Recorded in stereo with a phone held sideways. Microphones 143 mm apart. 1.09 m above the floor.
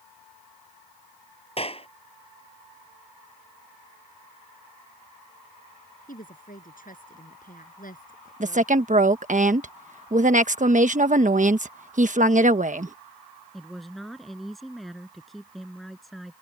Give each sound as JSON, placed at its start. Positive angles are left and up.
{"t": 1.6, "sound": "a clap", "side_deg": 45}
{"t": 6.1, "sound": "a woman speaking", "side_deg": 75}
{"t": 8.4, "sound": "a woman speaking", "side_deg": -65}
{"t": 13.5, "sound": "a woman speaking", "side_deg": 0}